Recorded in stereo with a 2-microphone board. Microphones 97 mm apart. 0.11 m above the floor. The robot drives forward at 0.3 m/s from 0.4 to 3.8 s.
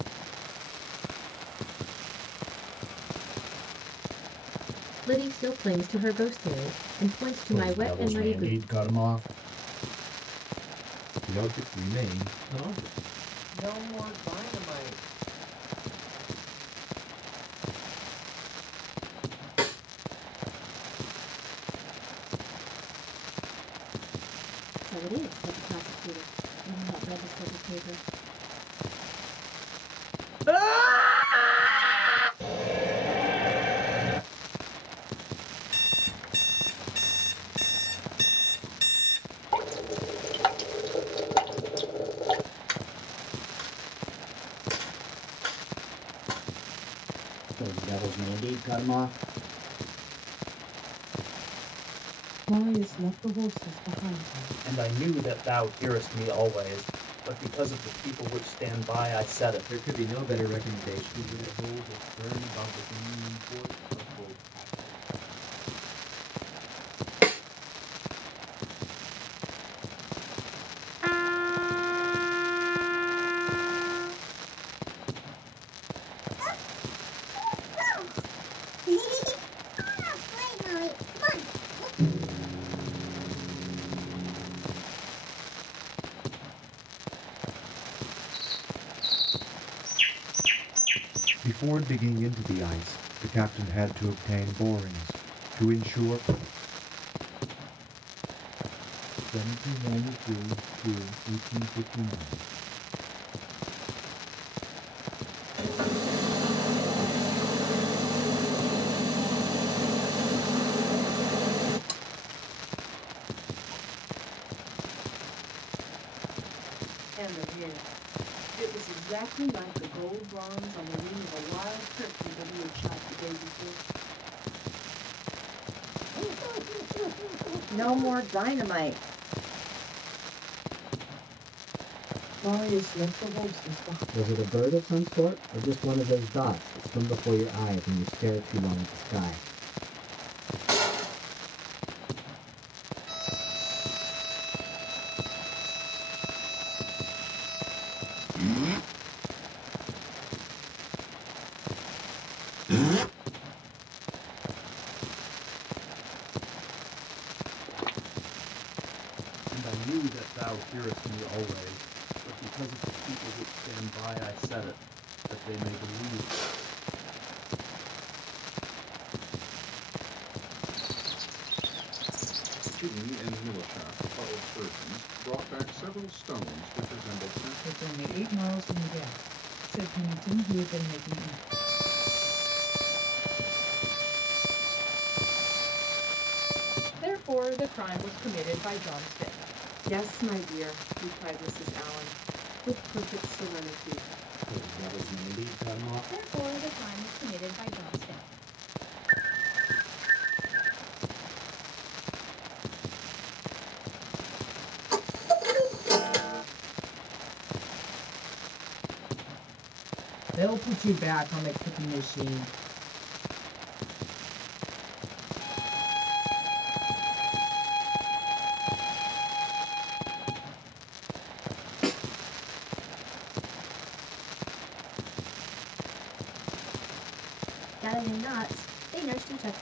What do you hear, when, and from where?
5.1 s a woman speaking: 20° left (ahead or behind), 1.6 m
7.5 s a man speaking: 25° right (ahead or behind), 2.5 m
11.3 s a man speaking: 25° right (ahead or behind), 1.5 m
13.5 s a woman speaking: centre (ahead or behind), 2 m
19.6 s a snare drum: 20° right (ahead or behind), 1.6 m
24.9 s a woman speaking: 30° right (ahead or behind), 1.9 m
30.5 s a scream: 15° right (ahead or behind), 1.1 m
32.4 s a shout: 15° right (ahead or behind), 2 m
35.7 s an alarm clock: 35° right (ahead or behind), 0.8 m
39.5 s dripping: 55° left (ahead or behind), 0.6 m
42.7 s a dropped coin: 30° right (ahead or behind), 1.4 m
47.6 s a man speaking: 15° right (ahead or behind), 1.4 m
52.5 s a woman speaking: 5° right (ahead or behind), 2.5 m
54.6 s a man speaking: 25° right (ahead or behind), 1.7 m
59.7 s a man speaking: 25° right (ahead or behind), 1.8 m
61.1 s a man speaking: 25° right (ahead or behind), 2 m
67.2 s a snare drum: 20° right (ahead or behind), 0.7 m
71.0 s a trumpet: 15° right (ahead or behind), 0.9 m
76.4 s a child speaking: 25° left (ahead or behind), 0.8 m
82.0 s a microwave: 30° right (ahead or behind), 2.0 m
88.3 s a bird: 5° left (ahead or behind), 1.2 m
91.4 s a man speaking: 20° right (ahead or behind), 1.6 m
96.3 s a thud: 70° right (ahead or behind), 0.9 m
99.3 s a man speaking: 25° right (ahead or behind), 1.6 m
105.6 s a hair dryer: 45° right (ahead or behind), 0.6 m
111.9 s chewing: 15° right (ahead or behind), 1.7 m
117.2 s a woman speaking: 25° right (ahead or behind), 1.2 m
122.7 s breathing: centre (ahead or behind), 2 m
126.2 s a squeak: 20° right (ahead or behind), 1.3 m
127.7 s a woman speaking: 25° right (ahead or behind), 1.2 m
132.4 s a woman speaking: 20° right (ahead or behind), 1.8 m
134.1 s a man speaking: 35° right (ahead or behind), 1.3 m
140.7 s a gunshot: 35° right (ahead or behind), 1.8 m
143.1 s a trumpet: 10° right (ahead or behind), 1.5 m
148.4 s a zipper: 15° right (ahead or behind), 0.6 m
152.7 s a zipper: 10° right (ahead or behind), 1.5 m
157.7 s footsteps: 35° left (ahead or behind), 0.7 m
159.5 s a man speaking: 20° right (ahead or behind), 1.4 m
166.3 s a gunshot: centre (ahead or behind), 1.2 m
170.8 s a bird: 45° right (ahead or behind), 0.8 m
172.8 s a man speaking: 10° right (ahead or behind), 1.5 m
177.6 s a woman speaking: 5° right (ahead or behind), 2.5 m
181.5 s a trumpet: 40° right (ahead or behind), 0.7 m
187.0 s a woman speaking: 15° left (ahead or behind), 1.5 m
189.9 s a woman speaking: 20° right (ahead or behind), 1.1 m
194.5 s a man speaking: 30° right (ahead or behind), 2 m
196.1 s a woman speaking: centre (ahead or behind), 2.0 m
199.1 s an alarm: centre (ahead or behind), 1.9 m
204.9 s a chime: 30° right (ahead or behind), 2.0 m
210.4 s a woman speaking: 30° left (ahead or behind), 1.3 m
215.4 s a violin: 55° left (ahead or behind), 0.5 m
221.8 s a snare drum: 5° left (ahead or behind), 0.7 m
227.8 s a woman speaking: 25° left (ahead or behind), 1.3 m